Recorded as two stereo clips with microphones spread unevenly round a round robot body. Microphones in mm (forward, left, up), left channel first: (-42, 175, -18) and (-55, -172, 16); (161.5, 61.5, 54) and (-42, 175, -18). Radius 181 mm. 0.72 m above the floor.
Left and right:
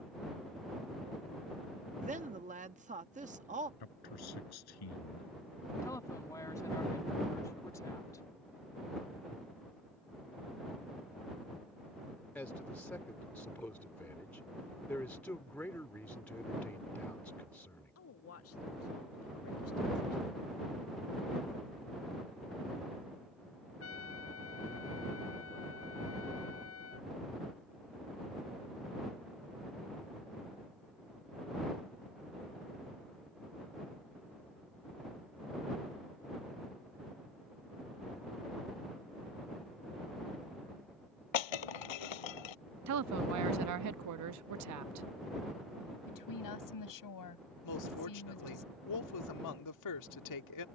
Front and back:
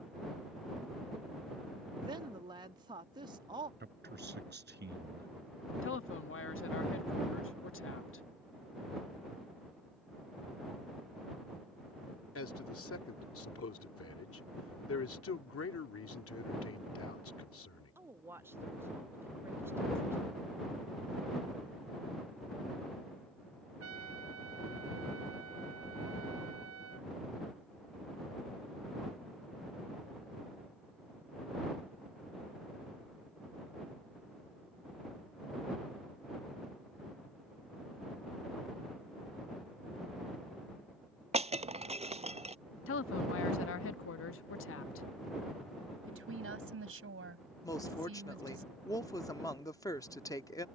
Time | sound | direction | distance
2.0 | a woman speaking | 160° right | ?
3.8 | a man speaking | 105° left | ?
5.8 | a woman speaking | 10° left | ?
12.3 | a man speaking | 5° left | ?
17.9 | a woman speaking | 95° left | ?
23.8 | a trumpet | 140° left | ?
41.3 | breaking glass | 85° left | ?
42.9 | a woman speaking | 65° right | ?
46.1 | a woman speaking | 120° left | ?
47.6 | a woman speaking | 55° left | ?